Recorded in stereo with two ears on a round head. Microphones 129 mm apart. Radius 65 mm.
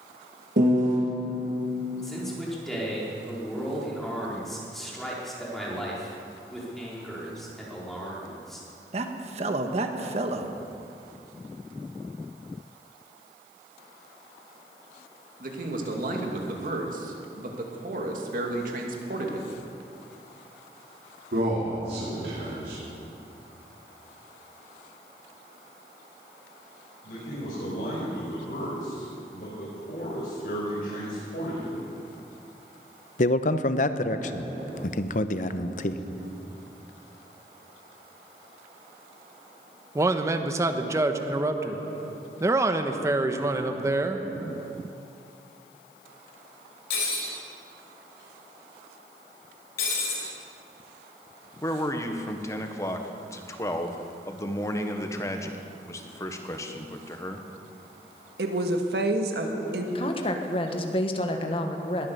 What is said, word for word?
Since which day the world in arms strikes at my life with angers and alarms. That fellow, that fellow. The king was delighted with the verse, but the chorus fairly transported him. God so tense. The king was delighted with the verse, but the chorus fairly transported him. They will come from that direction. I can quote the Admiralty. One of the men beside the judge interrupted. There aren't any fairies running up there. Where were you from ten o'clock to twelve of the morning of the tragedy? Was the first question put to her. It was a phase of... In contract rent is based on economic rent.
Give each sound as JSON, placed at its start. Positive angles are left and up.
{"t": 0.6, "sound": "a piano", "side_deg": -65, "distance_m": 5.5}
{"t": 2.0, "sound": "a man speaking", "side_deg": 5, "distance_m": 4.0}
{"t": 8.9, "sound": "a man speaking", "side_deg": -45, "distance_m": 1.5}
{"t": 15.4, "sound": "a man speaking", "side_deg": -60, "distance_m": 2.5}
{"t": 21.3, "sound": "a man speaking", "side_deg": -80, "distance_m": 4.5}
{"t": 27.0, "sound": "a man speaking", "side_deg": 75, "distance_m": 6.0}
{"t": 33.2, "sound": "a man speaking", "side_deg": 55, "distance_m": 0.8}
{"t": 40.0, "sound": "a man speaking", "side_deg": -20, "distance_m": 1.1}
{"t": 46.9, "sound": "cutlery clinking", "side_deg": 80, "distance_m": 4.0}
{"t": 51.6, "sound": "a man speaking", "side_deg": 20, "distance_m": 1.4}
{"t": 58.4, "sound": "a woman speaking", "side_deg": -80, "distance_m": 1.8}
{"t": 60.0, "sound": "a woman speaking", "side_deg": 40, "distance_m": 1.4}